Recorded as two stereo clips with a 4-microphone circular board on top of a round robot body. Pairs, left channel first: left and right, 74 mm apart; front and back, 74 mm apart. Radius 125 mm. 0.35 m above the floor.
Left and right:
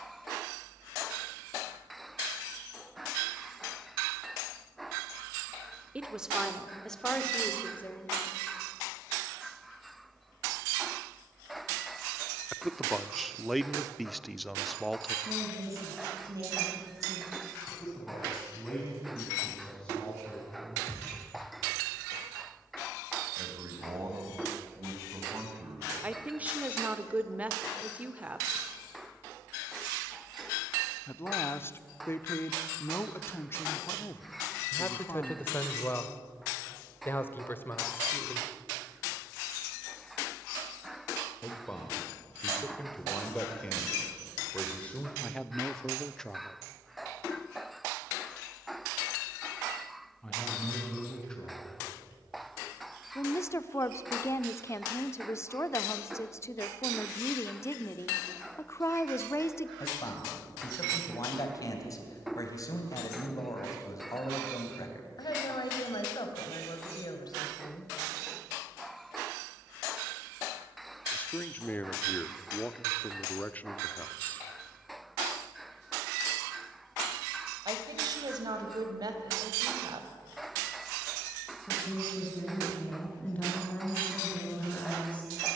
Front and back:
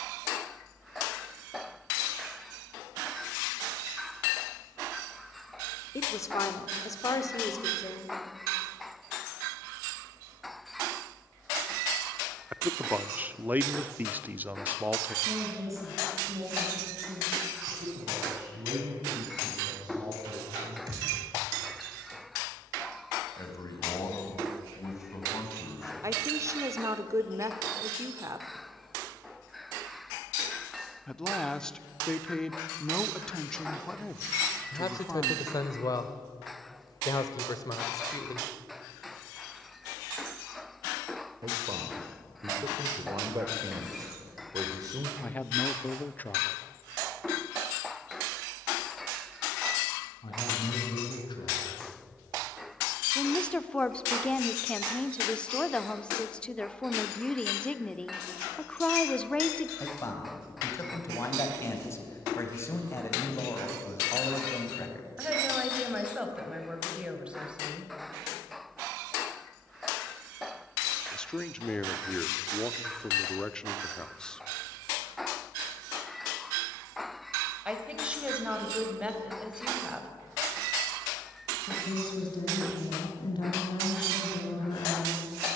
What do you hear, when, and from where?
6.0 s a woman speaking: 25° right, 1.9 m; by 8.2 s 35° left, 2.5 m
12.5 s a man speaking: straight behind, 0.9 m
15.2 s a woman speaking: 135° right, 6.5 m
17.7 s a man speaking: 170° left, 4.5 m
20.9 s a gunshot: 145° left, 6 m
23.4 s a man speaking: 40° right, 4.5 m
26.0 s a woman speaking: 155° right, 1.4 m
31.1 s a woman speaking: 75° left, 1.2 m
34.7 s a man speaking: 30° left, 1.6 m
41.4 s a man speaking: 160° left, 2 m
45.2 s a man speaking: 15° left, 0.8 m
50.2 s a man speaking: 10° left, 5.5 m
53.1 s a woman speaking: 70° left, 1.2 m
59.8 s a man speaking: 55° left, 4 m
65.2 s a woman speaking: 105° left, 4 m
71.1 s a man speaking: 65° left, 1.0 m
77.7 s a woman speaking: 105° right, 3.5 m
81.7 s a woman speaking: 20° left, 7 m